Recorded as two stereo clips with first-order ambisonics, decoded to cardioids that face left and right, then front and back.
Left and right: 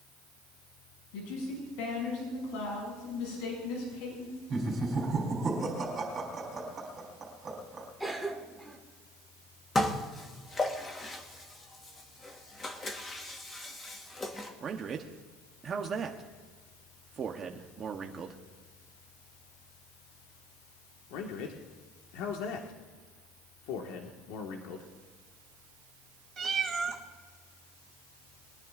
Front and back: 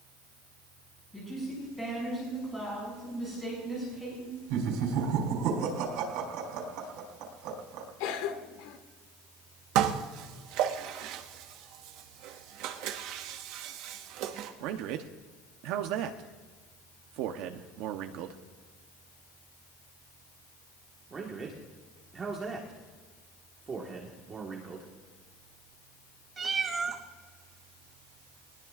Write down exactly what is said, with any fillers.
Did you see banners in the clouds and mistake Miss Peyton? Render it? How's that? Forehead more wrinkled. Render it? How's that? Forehead more wrinkled.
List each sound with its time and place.
1.1 s a woman speaking: 85° left, 7 m
4.5 s laughter: 160° right, 4 m
8.0 s a cough: straight ahead, 1.5 m
9.8 s dishes clattering: 165° left, 1.2 m
14.6 s a man speaking: 155° right, 0.9 m
21.1 s a man speaking: 110° left, 1.6 m
26.4 s a cat meowing: 140° right, 1.2 m